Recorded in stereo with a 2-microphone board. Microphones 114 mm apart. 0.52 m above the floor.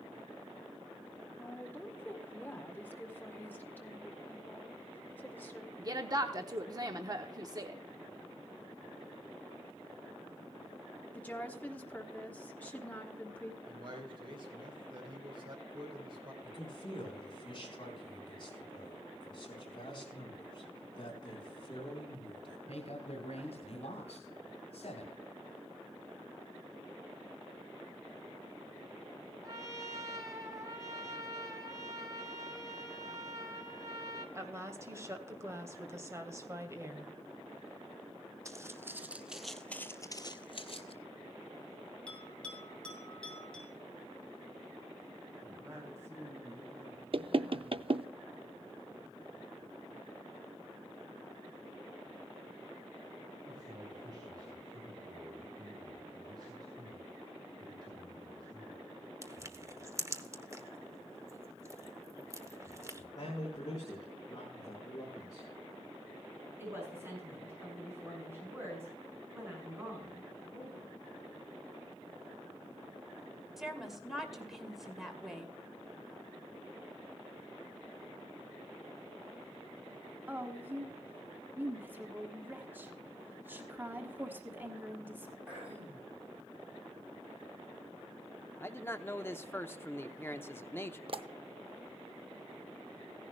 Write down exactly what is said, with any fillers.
I don't think, yeah, it's good for his to get a doctor to examine her, he said. The jars for this purpose should not have been pre- And why was J. Smith that he was that good in the spot? I could feel the fish striking against the boat in such vast numbers that they fairly moved it. Make up their range that he lost. Seven. At last he shut the glass with a satisfied air. Langley produced it, not without weapons. It was the sentiment of the before mentioned words, when I am gone. Sarah must not do penance in that way. Oh, you, you miserable wretch, she cried, hoarse with anger and despair. I did not know this first from the appearances of nature.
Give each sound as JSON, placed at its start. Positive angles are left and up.
{"t": 1.4, "sound": "a woman speaking", "side_deg": 20, "distance_m": 1.6}
{"t": 5.8, "sound": "a woman speaking", "side_deg": -35, "distance_m": 0.9}
{"t": 11.1, "sound": "a woman speaking", "side_deg": 15, "distance_m": 1.3}
{"t": 13.7, "sound": "a man speaking", "side_deg": -45, "distance_m": 3.5}
{"t": 16.4, "sound": "a man speaking", "side_deg": 45, "distance_m": 4.0}
{"t": 22.7, "sound": "a man speaking", "side_deg": 70, "distance_m": 2.0}
{"t": 29.4, "sound": "a trumpet", "side_deg": -30, "distance_m": 1.6}
{"t": 34.4, "sound": "a woman speaking", "side_deg": -25, "distance_m": 2.0}
{"t": 38.5, "sound": "footsteps", "side_deg": -25, "distance_m": 1.2}
{"t": 42.1, "sound": "a bell", "side_deg": 10, "distance_m": 2.5}
{"t": 45.4, "sound": "a woman speaking", "side_deg": -25, "distance_m": 6.5}
{"t": 47.1, "sound": "knocking", "side_deg": -50, "distance_m": 0.5}
{"t": 53.5, "sound": "a man speaking", "side_deg": -35, "distance_m": 3.0}
{"t": 59.2, "sound": "crushing", "side_deg": -25, "distance_m": 1.0}
{"t": 63.1, "sound": "a man speaking", "side_deg": 35, "distance_m": 4.0}
{"t": 66.6, "sound": "a woman speaking", "side_deg": -20, "distance_m": 6.0}
{"t": 73.6, "sound": "a woman speaking", "side_deg": 0, "distance_m": 2.5}
{"t": 80.3, "sound": "a woman speaking", "side_deg": -15, "distance_m": 1.2}
{"t": 85.5, "sound": "throat clearing", "side_deg": -10, "distance_m": 7.5}
{"t": 88.6, "sound": "a man speaking", "side_deg": 20, "distance_m": 0.8}
{"t": 91.1, "sound": "a pop", "side_deg": -50, "distance_m": 0.5}